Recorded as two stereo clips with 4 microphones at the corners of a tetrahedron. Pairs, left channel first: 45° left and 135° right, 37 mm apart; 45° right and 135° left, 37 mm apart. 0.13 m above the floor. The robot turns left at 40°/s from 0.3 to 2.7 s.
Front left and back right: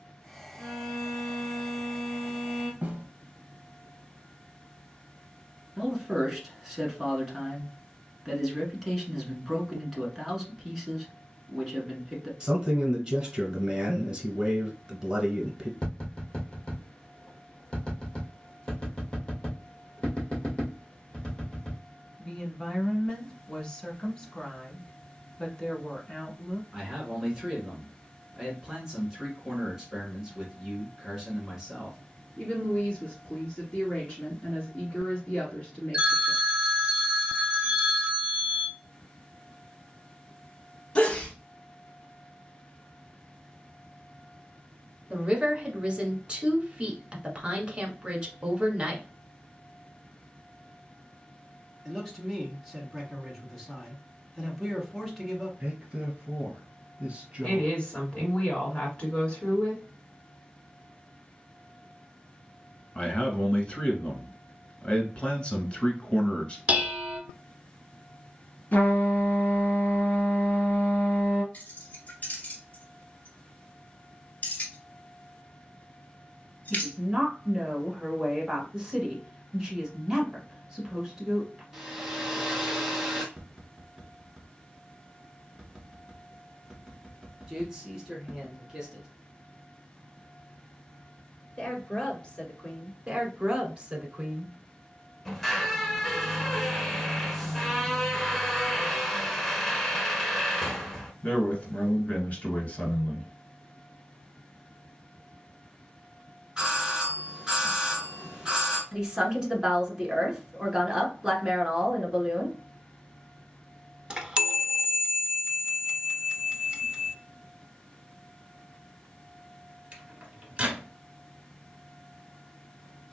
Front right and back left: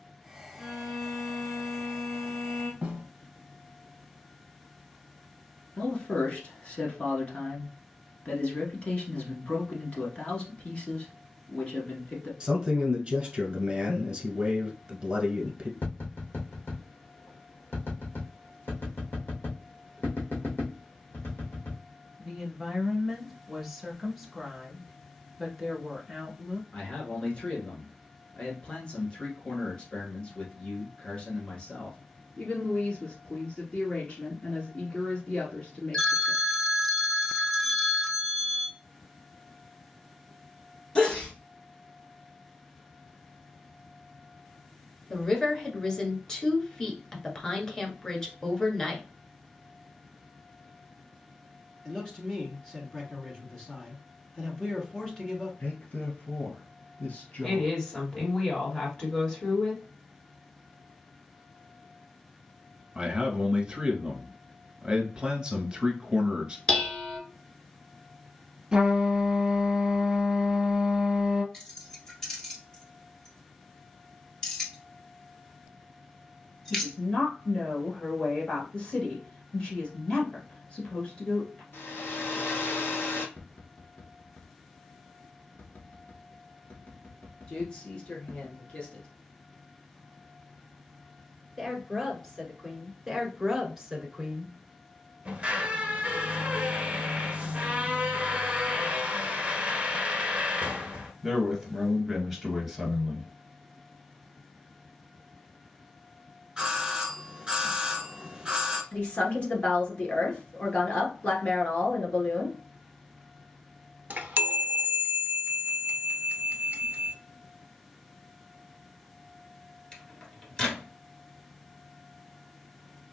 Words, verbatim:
"Know first," said Father Time, "that his reputation has been broken into a thousand pieces, which have been picked up." Something in the gesture of the man as he waved the bloody and pit. The environment was circumscribed, but there were outlooks. I have only three of them. I had planned some three-corner experiments with you, Carson, and myself. Even Louise was pleased at the arrangement and as eager as the others to make the trip. The river had risen two feet at the Pine Camp Bridge overnight. "It looks to me," said Breckenridge with a sigh, "that if we are forced to give up..." Take therefore this job. It is something we all have to go through with. I have only three of them. I had planned some three-corner ex- She does not know her way about the city, and she is never supposed to go... Jude seized her hand and kissed it. "They are grubs," said the Queen. "They are grubs," said the Queen. Therewith, Merlin vanished away suddenly. Had he sunk into the bowels of the earth, or gone up, Black Mare and all, in a balloon?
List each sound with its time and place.
0.6 s a violin: 25° left, 2.5 m; by 2.7 s 60° right, 2.5 m
2.8 s a snare drum: straight behind, 1.0 m
5.8 s a man speaking: 50° right, 1.3 m
12.4 s a man speaking: straight behind, 1.3 m
15.8 s tapping: 20° right, 1.8 m
22.2 s a woman speaking: 45° left, 1.1 m
26.7 s a man speaking: 70° right, 1.6 m
32.4 s a woman speaking: 20° right, 1.9 m
35.9 s a phone ringing: 110° right, 0.7 m
41.0 s a sneeze: 5° right, 1.8 m
45.1 s a woman speaking: 110° right, 1.2 m
51.9 s a man speaking: 30° right, 1.4 m
55.6 s a man speaking: 75° right, 1.8 m
57.4 s a woman speaking: 10° left, 1.8 m
63.0 s a man speaking: 80° left, 1.2 m
66.7 s dishes clattering: 105° right, 0.9 m
68.7 s a trumpet: 70° left, 1.7 m
71.5 s keys jangling: 25° left, 1.4 m
76.7 s a woman speaking: 70° right, 1.8 m
81.7 s a hair dryer: 55° right, 0.7 m
83.4 s tapping: 55° right, 1.2 m
87.5 s a man speaking: 75° right, 1.2 m
91.6 s a woman speaking: 25° left, 1.6 m
93.1 s a woman speaking: 155° right, 1.1 m
95.2 s a squeak: 115° left, 0.8 m
101.2 s a man speaking: 45° left, 1.7 m
106.6 s a doorbell: 170° left, 1.9 m
108.9 s a woman speaking: 70° right, 1.3 m
114.1 s a chime: 155° left, 0.6 m
119.9 s a microwave: 100° right, 1.1 m